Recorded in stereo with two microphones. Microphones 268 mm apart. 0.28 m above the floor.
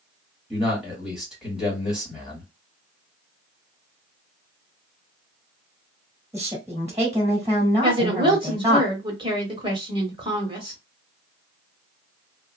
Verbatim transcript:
Do not at least condemn this man." The ship being taken, they found not in President her what they Wilson's thought. word would carry the question into Congress.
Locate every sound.
0.5 s a man speaking: centre (ahead or behind), 1.7 m
6.3 s a woman speaking: 10° right (ahead or behind), 1.2 m
7.8 s a woman speaking: 20° right (ahead or behind), 0.9 m